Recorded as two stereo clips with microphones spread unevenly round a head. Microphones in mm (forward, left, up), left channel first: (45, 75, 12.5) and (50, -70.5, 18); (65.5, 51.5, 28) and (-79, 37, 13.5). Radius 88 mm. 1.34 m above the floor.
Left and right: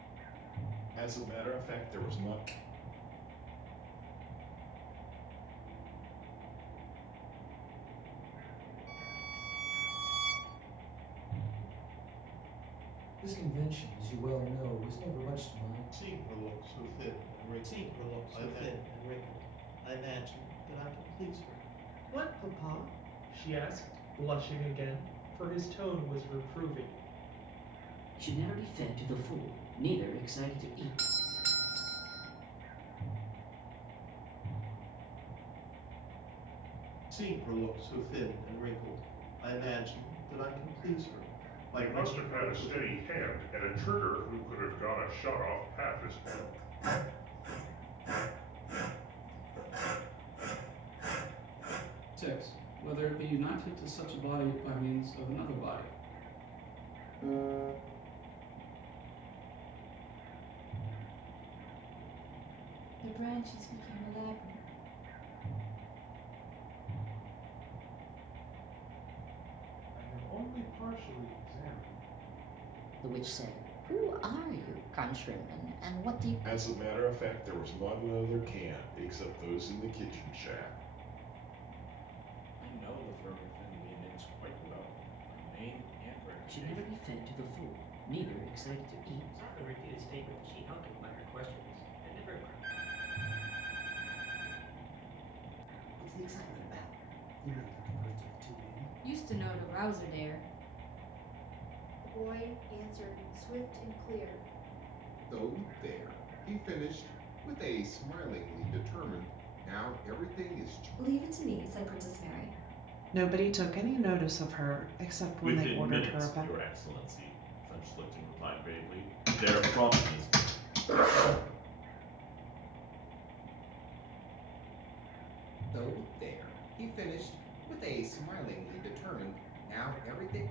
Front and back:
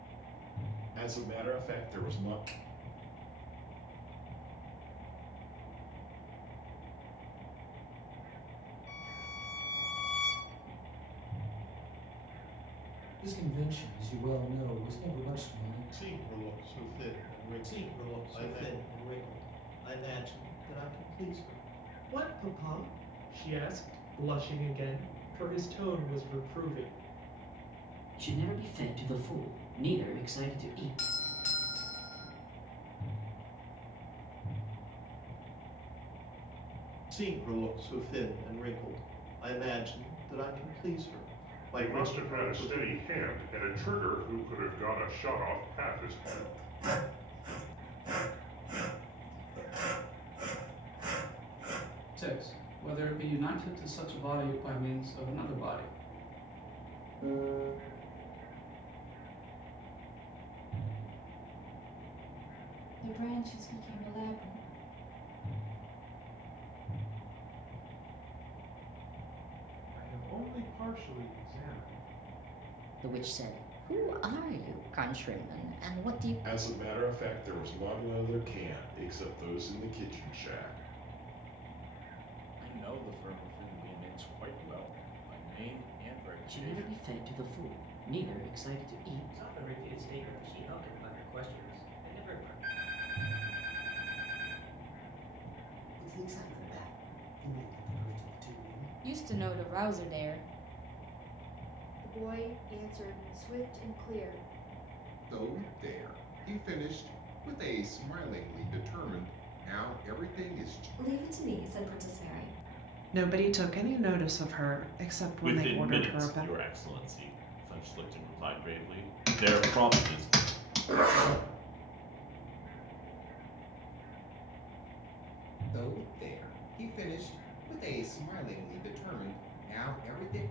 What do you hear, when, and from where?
0.9 s a man speaking: 155° left, 2.5 m; by 2.4 s 140° right, 1.0 m
2.5 s a finger snap: 125° left, 2 m
8.9 s a violin: 40° left, 1.2 m
13.2 s a man speaking: 170° right, 2 m
15.9 s a man speaking: 55° left, 1.1 m
17.6 s a man speaking: 60° left, 1.3 m
22.1 s a woman speaking: 165° left, 1.5 m
28.2 s a man speaking: 135° left, 1.9 m
31.0 s a doorbell: 20° right, 0.9 m
37.1 s a man speaking: 100° left, 1.9 m
41.8 s a man speaking: 130° left, 1.6 m
46.2 s sawing: 125° left, 1.5 m
52.2 s a man speaking: 85° left, 2.5 m
57.2 s a piano: 155° right, 0.6 m
63.0 s a woman speaking: 65° left, 1.2 m
70.0 s a man speaking: 165° left, 0.7 m
73.0 s a man speaking: 155° right, 0.6 m
76.4 s a man speaking: 170° right, 1.5 m
82.6 s a man speaking: 135° left, 1.0 m
86.5 s a man speaking: 125° left, 0.9 m
89.3 s a man speaking: 170° right, 2 m
92.6 s a phone ringing: 145° left, 2 m
96.0 s a man speaking: 165° right, 1.8 m
99.0 s a woman speaking: 120° left, 0.7 m
102.0 s a woman speaking: 105° left, 1.8 m
105.3 s a man speaking: 170° right, 1.0 m
111.0 s a woman speaking: 165° right, 1.8 m
113.1 s a woman speaking: 155° right, 0.6 m
115.4 s a man speaking: 140° left, 0.9 m
119.3 s typing on a keyboard: 95° left, 1.1 m
120.9 s a zipper: 130° left, 2 m
125.7 s a man speaking: 45° left, 1.0 m